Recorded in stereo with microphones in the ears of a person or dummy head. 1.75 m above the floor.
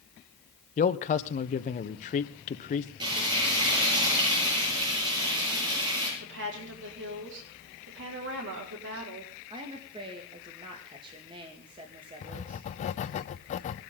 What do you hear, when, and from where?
0.8 s a man speaking: 40° left (ahead or behind), 1.2 m
3.0 s frying: 20° right (ahead or behind), 9.5 m
6.2 s a woman speaking: 65° right (ahead or behind), 5 m
9.5 s a woman speaking: 25° right (ahead or behind), 2.5 m
12.2 s writing: 35° left (ahead or behind), 0.6 m